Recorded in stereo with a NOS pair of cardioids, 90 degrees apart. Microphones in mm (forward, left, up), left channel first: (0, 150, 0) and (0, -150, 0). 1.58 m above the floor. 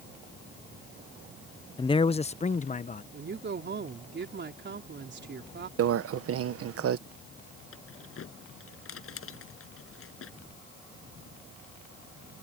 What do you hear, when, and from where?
1.8 s a man speaking: 15° left; by 3.0 s 30° left
3.1 s a woman speaking: 40° right
5.8 s a microwave: 55° right
7.7 s keys jangling: 50° left